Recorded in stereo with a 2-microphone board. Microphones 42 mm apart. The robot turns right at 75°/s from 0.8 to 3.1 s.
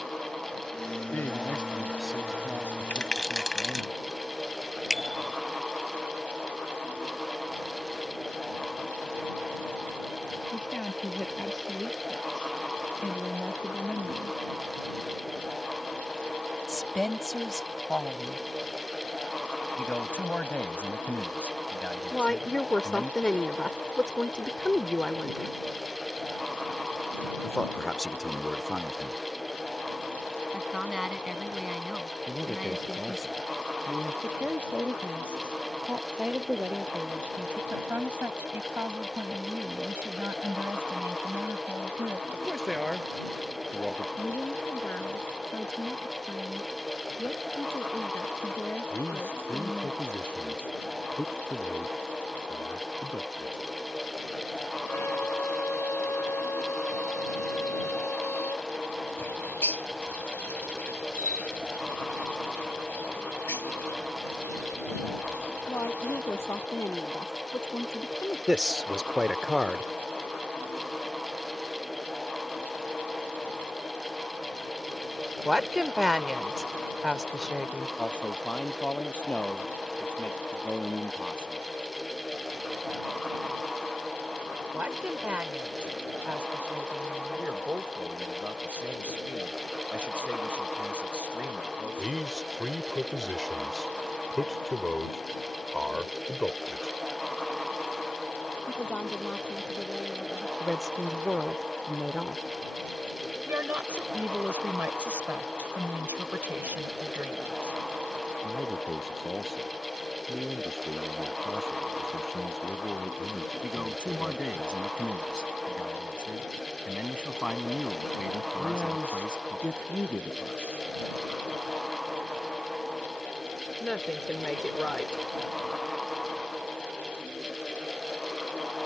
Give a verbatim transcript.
Anyway, next time it's six o'clock and fifty-six minutes. He found he had absolute facts and remarkable memory. Spencer's Folly. You go two more days in the canoes. Why, you're worse off than any of us. What's going to become of you, I wonder? I thought perhaps you could tell me where to find him. I've gone at it every way I know. Another case is also. The carriage load of news, caught sight of the wedding carriage, but from such a causal point of view, we should not underestimate the manifold goods. Of course they are. You're welcome. Moving her brows, tried to not exclaim, what people is that who dares to search for me? These three propositions put to vote are adopted. Why, you're worse off than any of us. What's going to become of you? This was quite a card. What companions? Asked the Shaggy. Also fine falling snow, which makes the going impossible. What companions? Asked the Shaggy Man. We are both going at about the same speed. I should say we shall pass extremely close. These three propositions put to vote are adopted. Uncle John did not seem to be very over. Redskins whirled and made off. We are not so evil as we might suspect from the interpretation of dreams. In other cases also, we industry will make possible as machines liberate energy. We go two more days in the canoes, the guide answered, and then we shall find the mules waiting for us at a place called Deputed. Nothing can make it right.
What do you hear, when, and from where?
1.1 s a man speaking: 115° left; by 3.9 s 95° right
2.9 s a rattle: 30° left (ahead or behind); by 3.9 s 15° left (ahead or behind)
4.9 s a bicycle bell: 5° right (ahead or behind)
10.5 s a woman speaking: 20° left (ahead or behind)
16.7 s a woman speaking: 10° left (ahead or behind)
19.8 s a man speaking: 30° left (ahead or behind)
22.1 s a woman speaking: 25° left (ahead or behind)
27.4 s a man speaking: centre (ahead or behind)
30.5 s a woman speaking: 15° right (ahead or behind)
32.3 s a man speaking: 15° left (ahead or behind)
34.2 s a woman speaking: 30° right (ahead or behind)
37.7 s a woman speaking: 65° right (ahead or behind)
42.3 s a man speaking: 10° right (ahead or behind)
44.2 s a woman speaking: 60° left (ahead or behind)
48.9 s a man speaking: 70° left (ahead or behind)
54.9 s a violin: 80° left
59.2 s a bird: 70° left (ahead or behind)
65.7 s a woman speaking: 75° left (ahead or behind)
68.5 s a man speaking: 20° right (ahead or behind)
75.5 s a woman speaking: 20° right (ahead or behind)
78.0 s a man speaking: 35° left (ahead or behind)
84.7 s a woman speaking: 40° right (ahead or behind)
87.4 s a man speaking: 35° right (ahead or behind)
92.0 s a man speaking: 5° left (ahead or behind)
98.7 s a woman speaking: 35° left (ahead or behind)
100.6 s a woman speaking: 20° right (ahead or behind)
103.5 s a woman speaking: 50° right (ahead or behind)
108.4 s a man speaking: 5° right (ahead or behind)
113.6 s a man speaking: 20° right (ahead or behind)
118.6 s a man speaking: 60° left (ahead or behind)
123.8 s a woman speaking: 20° left (ahead or behind)